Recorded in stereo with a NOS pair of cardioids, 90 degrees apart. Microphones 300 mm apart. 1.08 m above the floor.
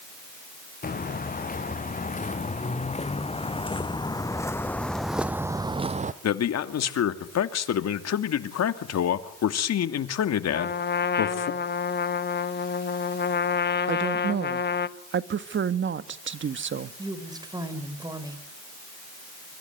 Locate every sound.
0.8 s footsteps: 30° left, 6 m; by 6.1 s 35° right, 1.7 m
6.2 s a man speaking: 65° left, 2.5 m
10.5 s a trumpet: 35° left, 1.3 m
13.9 s a woman speaking: 45° right, 1.6 m
17.0 s a woman speaking: 15° right, 5.5 m